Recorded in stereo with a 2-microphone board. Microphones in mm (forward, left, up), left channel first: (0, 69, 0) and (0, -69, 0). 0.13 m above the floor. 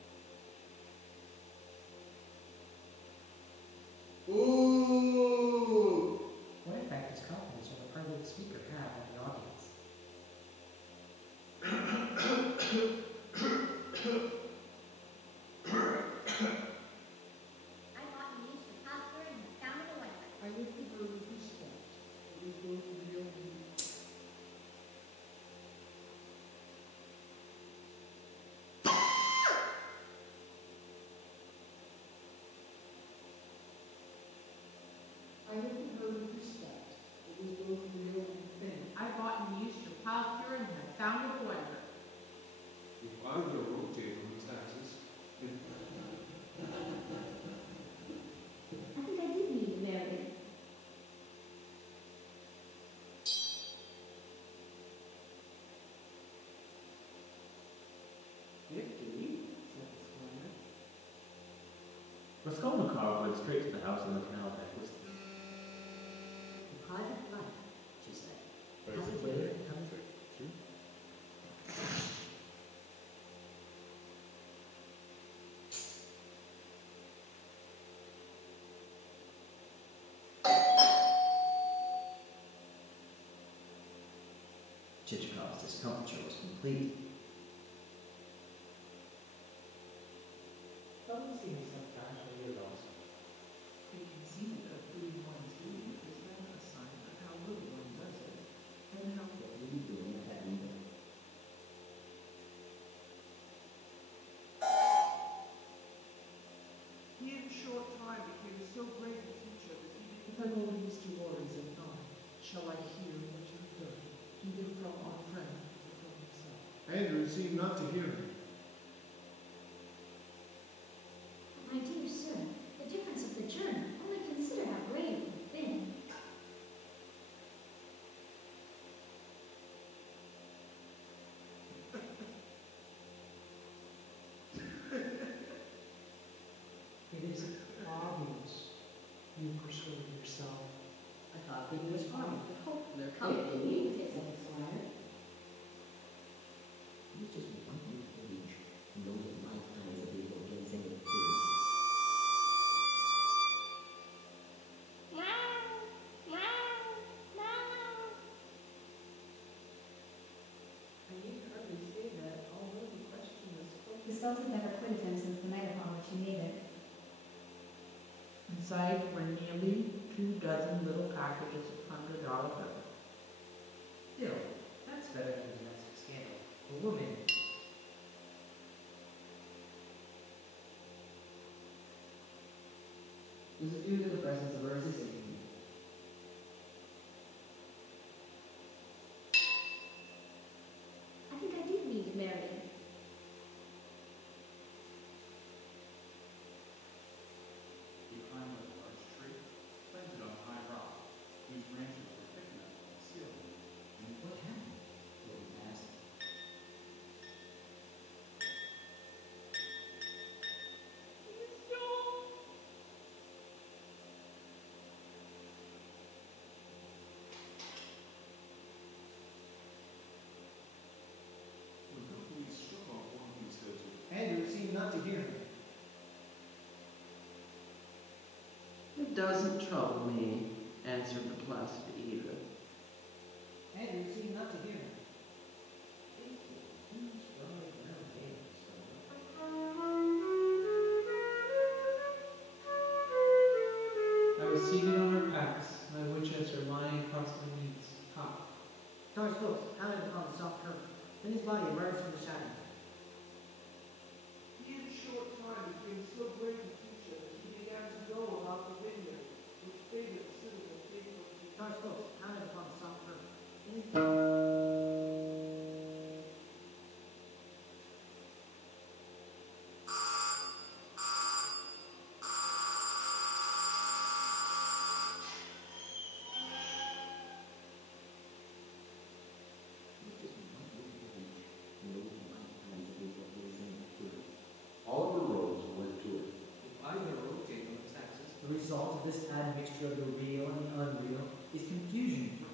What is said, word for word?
Ooh. What effect does confidence from the private speaker have on the audience? I bought unleashed the password and the sound of the Wi-Fi. I live for bird who squawked. It was both real and unique. I live for bird with respect. It was both real and thin. I bought and used your posture and have found it whatever. If I were to rotate on its axis, it... I think I did need a very... Fifty, said the squire. Raskolnikov went straight to the house on the canal deck. Was the private life, she said. Has it waited and comes... Two? Chichikov's discomfiture was complete. Doesn't seem substantially lost. The conceit of doing one's duty is then a sign of how little one does it, and how quickly you do in the end. He in short time became so great a teacher that he... If I'm only Mister Worries of nine, shall I hear what you've done, either from our friend or from yourself? Andrew seemed not to hear him. My dear sir, the difference of the journey, only consider how great it would have been. It is obvious. You persuade yourself. I thought the English army could hope for their coming to meet with it, said the squire. There's just one thing for each, who knows that my plans of being against him with food. I need hardly say that, although the question was spoken. The Sultan never quitted him since the night upon which he made it. Inside were nearly two dozen little packages of hundred dollar bills. Still, that's better than domestic scandal. A woman... Was it due to the presence of her assistant? I think I did need to marry him. Behind a large tree, planted on high rock, whose branches were thick enough to conceal him. And what happened? William asked. Andrew seemed not to hear him. It doesn't trouble me, answered the placid Edith. Andrew seemed not to hear him. I was seated on her pass, my Winchester lying across my knees, hot. Doors closed, pounded upon the soft curb. Then his body emerged from the shadow. He in short time became so great a teacher that he began to know about the vineyard, which favored citizen faithfully. Doors closed, pounded upon the soft curb. Then his body... Oliver rose and went to it. If either rotate on its axis, the result of this admixture of the real and the unreal is confusion.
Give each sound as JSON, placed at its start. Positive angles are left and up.
{"t": 4.3, "sound": "a shout", "side_deg": -30, "distance_m": 1.8}
{"t": 6.7, "sound": "a man speaking", "side_deg": 25, "distance_m": 1.5}
{"t": 11.6, "sound": "a cough", "side_deg": 25, "distance_m": 2.0}
{"t": 17.9, "sound": "a woman speaking", "side_deg": -10, "distance_m": 2.5}
{"t": 20.4, "sound": "a woman speaking", "side_deg": -5, "distance_m": 2.0}
{"t": 23.8, "sound": "a dropped coin", "side_deg": 40, "distance_m": 0.8}
{"t": 28.8, "sound": "a drill", "side_deg": 40, "distance_m": 0.9}
{"t": 35.5, "sound": "a woman speaking", "side_deg": -30, "distance_m": 3.0}
{"t": 39.0, "sound": "a woman speaking", "side_deg": 20, "distance_m": 1.7}
{"t": 43.0, "sound": "a man speaking", "side_deg": -60, "distance_m": 2.5}
{"t": 45.6, "sound": "writing", "side_deg": -50, "distance_m": 2.0}
{"t": 49.0, "sound": "a woman speaking", "side_deg": -35, "distance_m": 2.5}
{"t": 53.2, "sound": "a bell", "side_deg": 30, "distance_m": 0.7}
{"t": 58.7, "sound": "a woman speaking", "side_deg": -15, "distance_m": 1.1}
{"t": 62.4, "sound": "a man speaking", "side_deg": -30, "distance_m": 1.6}
{"t": 65.0, "sound": "a phone buzzing", "side_deg": 0, "distance_m": 1.6}
{"t": 66.7, "sound": "a man speaking", "side_deg": 25, "distance_m": 1.3}
{"t": 68.9, "sound": "tearing paper", "side_deg": -20, "distance_m": 0.7}
{"t": 75.7, "sound": "keys jangling", "side_deg": 40, "distance_m": 1.5}
{"t": 80.4, "sound": "a doorbell", "side_deg": -25, "distance_m": 1.9}
{"t": 85.1, "sound": "a man speaking", "side_deg": -35, "distance_m": 1.7}
{"t": 91.1, "sound": "a man speaking", "side_deg": -60, "distance_m": 3.0}
{"t": 93.9, "sound": "a woman speaking", "side_deg": 5, "distance_m": 1.5}
{"t": 99.4, "sound": "a man speaking", "side_deg": -35, "distance_m": 1.6}
{"t": 104.6, "sound": "an alarm", "side_deg": -5, "distance_m": 1.3}
{"t": 107.2, "sound": "a woman speaking", "side_deg": 15, "distance_m": 1.0}
{"t": 110.3, "sound": "a woman speaking", "side_deg": 0, "distance_m": 1.8}
{"t": 116.9, "sound": "a man speaking", "side_deg": -25, "distance_m": 1.4}
{"t": 121.6, "sound": "a woman speaking", "side_deg": 35, "distance_m": 1.5}
{"t": 126.1, "sound": "a splash", "side_deg": -60, "distance_m": 1.4}
{"t": 131.7, "sound": "laughter", "side_deg": -15, "distance_m": 1.1}
{"t": 137.1, "sound": "a woman speaking", "side_deg": 30, "distance_m": 2.0}
{"t": 141.3, "sound": "a man speaking", "side_deg": 20, "distance_m": 1.1}
{"t": 143.2, "sound": "a woman speaking", "side_deg": 10, "distance_m": 1.7}
{"t": 147.1, "sound": "a man speaking", "side_deg": 35, "distance_m": 1.8}
{"t": 151.1, "sound": "a violin", "side_deg": 0, "distance_m": 1.5}
{"t": 155.1, "sound": "a cat meowing", "side_deg": 45, "distance_m": 0.6}
{"t": 161.1, "sound": "a woman speaking", "side_deg": 10, "distance_m": 1.5}
{"t": 164.1, "sound": "a woman speaking", "side_deg": 35, "distance_m": 2.5}
{"t": 168.5, "sound": "a woman speaking", "side_deg": -25, "distance_m": 1.4}
{"t": 174.2, "sound": "a man speaking", "side_deg": -20, "distance_m": 1.3}
{"t": 177.3, "sound": "a bell", "side_deg": 60, "distance_m": 0.5}
{"t": 183.6, "sound": "a man speaking", "side_deg": 40, "distance_m": 2.5}
{"t": 189.3, "sound": "a bell", "side_deg": 25, "distance_m": 1.5}
{"t": 191.3, "sound": "a woman speaking", "side_deg": -30, "distance_m": 1.2}
{"t": 198.1, "sound": "a man speaking", "side_deg": -20, "distance_m": 2.0}
{"t": 204.2, "sound": "a man speaking", "side_deg": -40, "distance_m": 3.0}
{"t": 206.2, "sound": "a clink", "side_deg": -15, "distance_m": 0.8}
{"t": 211.3, "sound": "crying", "side_deg": 15, "distance_m": 1.0}
{"t": 217.3, "sound": "a camera shutter", "side_deg": -65, "distance_m": 3.0}
{"t": 221.9, "sound": "a man speaking", "side_deg": -40, "distance_m": 2.0}
{"t": 224.1, "sound": "a man speaking", "side_deg": -65, "distance_m": 2.5}
{"t": 229.0, "sound": "a woman speaking", "side_deg": 5, "distance_m": 1.2}
{"t": 233.7, "sound": "a man speaking", "side_deg": -40, "distance_m": 1.9}
{"t": 236.2, "sound": "a man speaking", "side_deg": -55, "distance_m": 2.0}
{"t": 239.1, "sound": "a flute", "side_deg": 25, "distance_m": 1.4}
{"t": 244.4, "sound": "a woman speaking", "side_deg": -40, "distance_m": 1.8}
{"t": 249.2, "sound": "a man speaking", "side_deg": 15, "distance_m": 1.6}
{"t": 254.6, "sound": "a woman speaking", "side_deg": -40, "distance_m": 2.5}
{"t": 261.6, "sound": "a man speaking", "side_deg": 20, "distance_m": 1.3}
{"t": 263.9, "sound": "a guitar", "side_deg": -70, "distance_m": 1.0}
{"t": 269.9, "sound": "a doorbell", "side_deg": -25, "distance_m": 1.5}
{"t": 275.2, "sound": "a squeak", "side_deg": -15, "distance_m": 2.5}
{"t": 280.0, "sound": "a man speaking", "side_deg": -30, "distance_m": 1.2}
{"t": 284.9, "sound": "a man speaking", "side_deg": -25, "distance_m": 2.5}
{"t": 286.6, "sound": "a man speaking", "side_deg": -10, "distance_m": 2.5}
{"t": 288.4, "sound": "a man speaking", "side_deg": -40, "distance_m": 1.8}